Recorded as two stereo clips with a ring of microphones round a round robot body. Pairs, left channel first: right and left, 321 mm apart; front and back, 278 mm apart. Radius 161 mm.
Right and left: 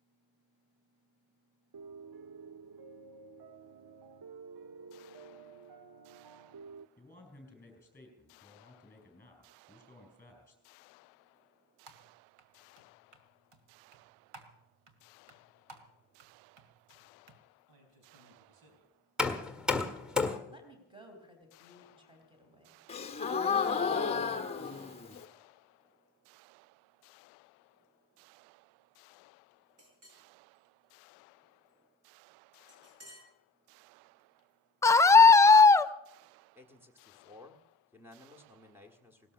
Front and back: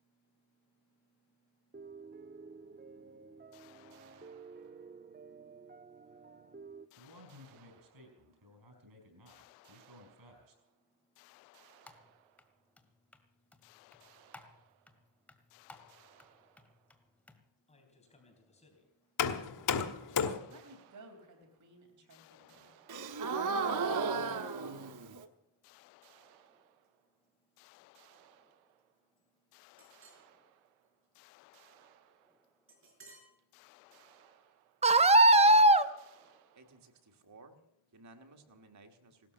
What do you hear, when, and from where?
1.7 s a piano: 120° left, 0.7 m
7.0 s a man speaking: 170° right, 4.5 m
11.9 s typing on a keyboard: 85° left, 1.8 m
17.7 s a man speaking: 65° left, 3.5 m
19.2 s hammering: straight ahead, 1.5 m
20.5 s a woman speaking: 165° left, 3 m
22.9 s a gasp: 160° right, 1.0 m
29.8 s a clink: 135° left, 6 m
34.8 s a scream: 160° right, 0.6 m
36.5 s a man speaking: 175° left, 1.7 m